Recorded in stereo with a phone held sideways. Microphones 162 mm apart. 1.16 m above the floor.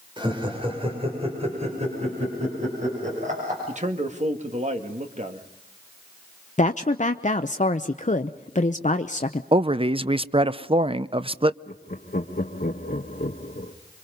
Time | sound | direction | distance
0.2 | laughter | 30° right (ahead or behind) | 5.5 m
3.7 | a man speaking | 45° right (ahead or behind) | 2 m
6.6 | a woman speaking | 50° left (ahead or behind) | 0.7 m
9.5 | a man speaking | 35° right (ahead or behind) | 0.6 m
11.7 | laughter | 65° left (ahead or behind) | 1.3 m